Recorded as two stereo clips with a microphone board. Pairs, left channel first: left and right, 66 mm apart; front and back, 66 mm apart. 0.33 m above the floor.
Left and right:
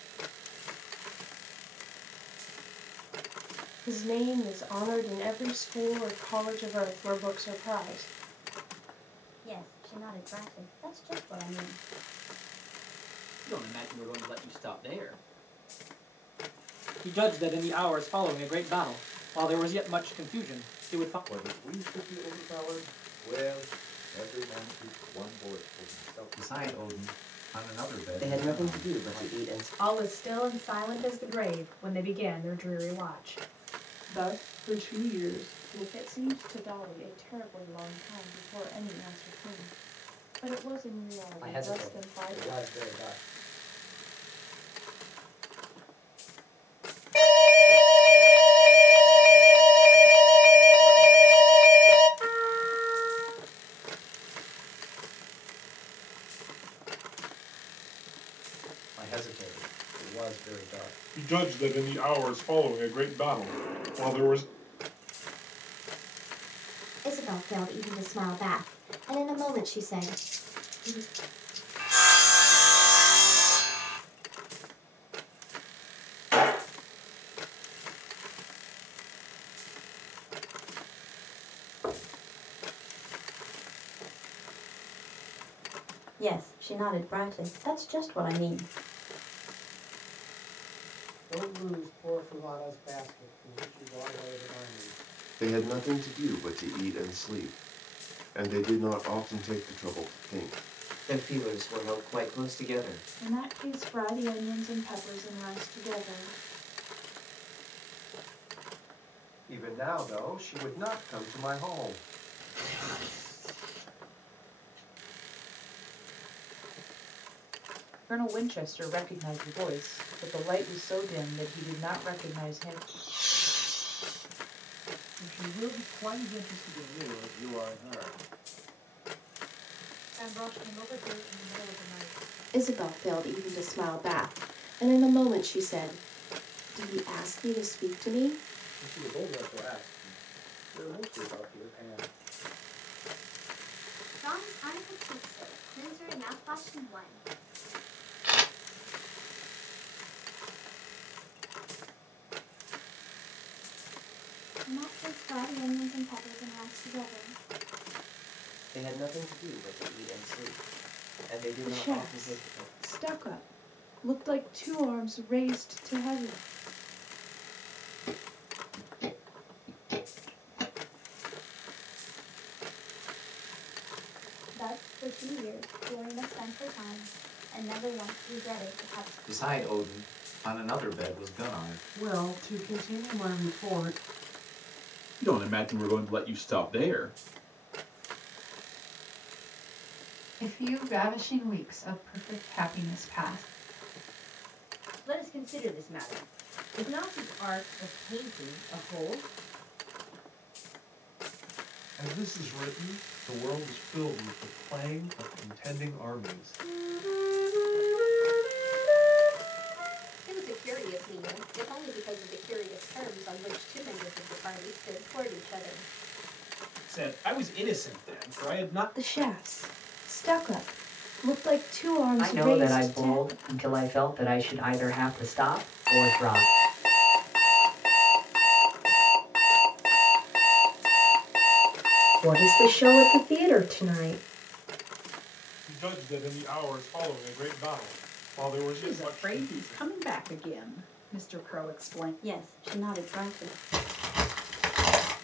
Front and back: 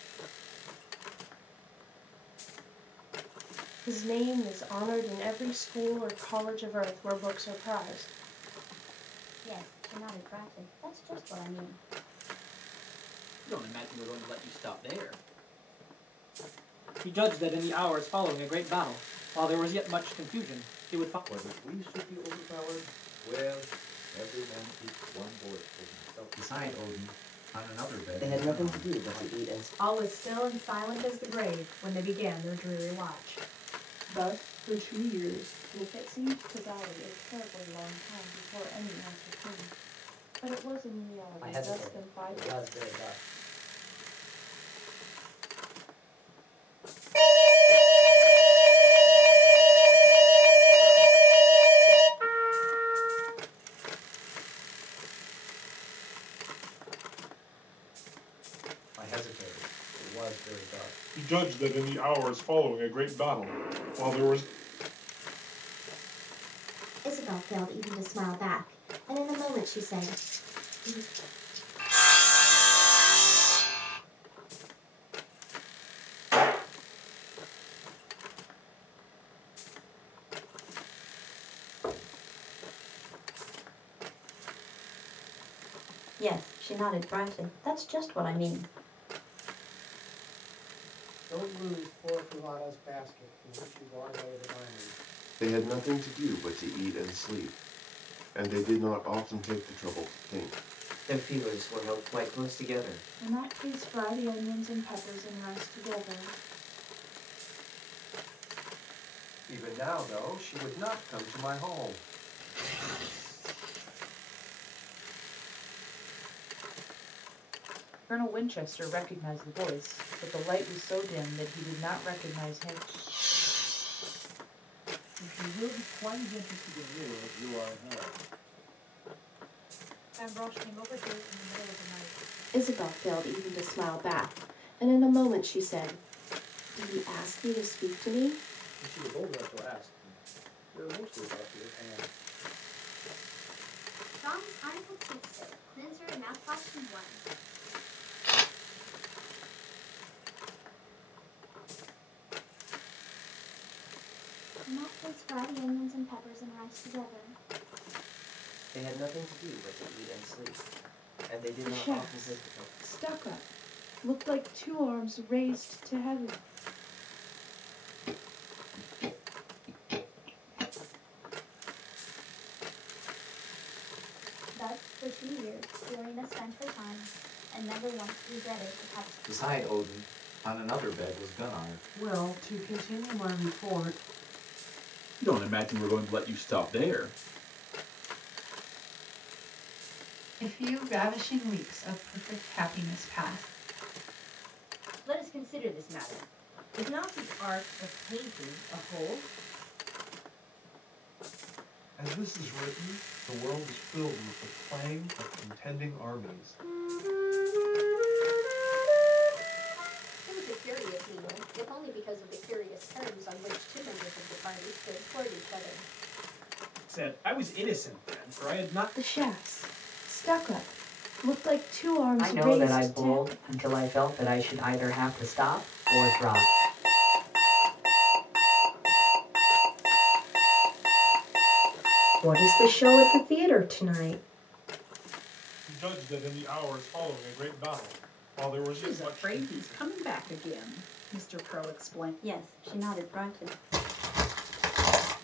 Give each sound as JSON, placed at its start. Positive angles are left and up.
{"t": 3.9, "sound": "a woman speaking", "azimuth_deg": 145, "distance_m": 1.4}
{"t": 9.4, "sound": "a woman speaking", "azimuth_deg": -170, "distance_m": 1.9}
{"t": 13.5, "sound": "a man speaking", "azimuth_deg": -100, "distance_m": 0.9}
{"t": 17.0, "sound": "a man speaking", "azimuth_deg": -155, "distance_m": 1.6}
{"t": 21.3, "sound": "a man speaking", "azimuth_deg": 110, "distance_m": 1.6}
{"t": 26.4, "sound": "a man speaking", "azimuth_deg": 140, "distance_m": 1.9}
{"t": 28.2, "sound": "a man speaking", "azimuth_deg": 160, "distance_m": 1.6}
{"t": 29.8, "sound": "a woman speaking", "azimuth_deg": 180, "distance_m": 1.9}
{"t": 34.1, "sound": "a woman speaking", "azimuth_deg": -165, "distance_m": 1.7}
{"t": 35.9, "sound": "a woman speaking", "azimuth_deg": -20, "distance_m": 1.2}
{"t": 41.4, "sound": "a man speaking", "azimuth_deg": -170, "distance_m": 0.9}
{"t": 47.1, "sound": "an alarm", "azimuth_deg": 165, "distance_m": 0.8}
{"t": 52.2, "sound": "a trumpet", "azimuth_deg": 165, "distance_m": 2.0}
{"t": 59.0, "sound": "a man speaking", "azimuth_deg": 170, "distance_m": 0.9}
{"t": 61.1, "sound": "a man speaking", "azimuth_deg": 125, "distance_m": 0.9}
{"t": 63.4, "sound": "an explosion", "azimuth_deg": 160, "distance_m": 0.7}
{"t": 67.0, "sound": "a woman speaking", "azimuth_deg": -175, "distance_m": 1.5}
{"t": 70.0, "sound": "crumpling", "azimuth_deg": -15, "distance_m": 1.1}
{"t": 71.8, "sound": "sawing", "azimuth_deg": -35, "distance_m": 1.2}
{"t": 76.3, "sound": "a gunshot", "azimuth_deg": 160, "distance_m": 1.8}
{"t": 81.8, "sound": "knocking", "azimuth_deg": -35, "distance_m": 0.6}
{"t": 86.2, "sound": "a woman speaking", "azimuth_deg": 80, "distance_m": 1.3}
{"t": 91.3, "sound": "a man speaking", "azimuth_deg": 90, "distance_m": 1.7}
{"t": 95.4, "sound": "a man speaking", "azimuth_deg": -145, "distance_m": 0.9}
{"t": 101.1, "sound": "a man speaking", "azimuth_deg": 180, "distance_m": 1.3}
{"t": 103.2, "sound": "a woman speaking", "azimuth_deg": -170, "distance_m": 1.8}
{"t": 109.5, "sound": "a man speaking", "azimuth_deg": 125, "distance_m": 1.4}
{"t": 112.4, "sound": "tearing paper", "azimuth_deg": -125, "distance_m": 0.8}
{"t": 118.1, "sound": "a woman speaking", "azimuth_deg": -25, "distance_m": 1.0}
{"t": 122.9, "sound": "laughter", "azimuth_deg": -155, "distance_m": 1.3}
{"t": 125.2, "sound": "a man speaking", "azimuth_deg": -155, "distance_m": 1.7}
{"t": 130.2, "sound": "a woman speaking", "azimuth_deg": -160, "distance_m": 1.1}
{"t": 132.5, "sound": "a woman speaking", "azimuth_deg": -20, "distance_m": 0.9}
{"t": 138.8, "sound": "a man speaking", "azimuth_deg": 75, "distance_m": 1.1}
{"t": 144.2, "sound": "a woman speaking", "azimuth_deg": -150, "distance_m": 2.0}
{"t": 148.2, "sound": "a camera shutter", "azimuth_deg": -35, "distance_m": 0.7}
{"t": 154.7, "sound": "a woman speaking", "azimuth_deg": 150, "distance_m": 1.3}
{"t": 158.7, "sound": "a man speaking", "azimuth_deg": -125, "distance_m": 1.2}
{"t": 161.6, "sound": "a woman speaking", "azimuth_deg": -25, "distance_m": 0.9}
{"t": 168.1, "sound": "ticking", "azimuth_deg": 120, "distance_m": 0.9}
{"t": 174.5, "sound": "a woman speaking", "azimuth_deg": 120, "distance_m": 1.6}
{"t": 179.3, "sound": "a man speaking", "azimuth_deg": -175, "distance_m": 1.7}
{"t": 181.9, "sound": "a woman speaking", "azimuth_deg": -55, "distance_m": 1.2}
{"t": 185.2, "sound": "a man speaking", "azimuth_deg": 0, "distance_m": 0.9}
{"t": 190.4, "sound": "a woman speaking", "azimuth_deg": 100, "distance_m": 1.6}
{"t": 195.1, "sound": "a man speaking", "azimuth_deg": 115, "distance_m": 0.9}
{"t": 202.0, "sound": "a man speaking", "azimuth_deg": 30, "distance_m": 1.0}
{"t": 206.6, "sound": "a flute", "azimuth_deg": -170, "distance_m": 1.1}
{"t": 210.3, "sound": "a woman speaking", "azimuth_deg": 175, "distance_m": 1.8}
{"t": 216.9, "sound": "a man speaking", "azimuth_deg": 180, "distance_m": 1.4}
{"t": 218.9, "sound": "a woman speaking", "azimuth_deg": 20, "distance_m": 0.9}
{"t": 222.2, "sound": "a man speaking", "azimuth_deg": 160, "distance_m": 2.0}
{"t": 225.9, "sound": "an alarm clock", "azimuth_deg": 155, "distance_m": 0.6}
{"t": 232.2, "sound": "a woman speaking", "azimuth_deg": -50, "distance_m": 0.9}
{"t": 235.7, "sound": "a man speaking", "azimuth_deg": 125, "distance_m": 1.5}
{"t": 238.7, "sound": "a woman speaking", "azimuth_deg": 60, "distance_m": 0.8}
{"t": 242.2, "sound": "a woman speaking", "azimuth_deg": -155, "distance_m": 0.9}
{"t": 243.7, "sound": "a crack", "azimuth_deg": -170, "distance_m": 0.8}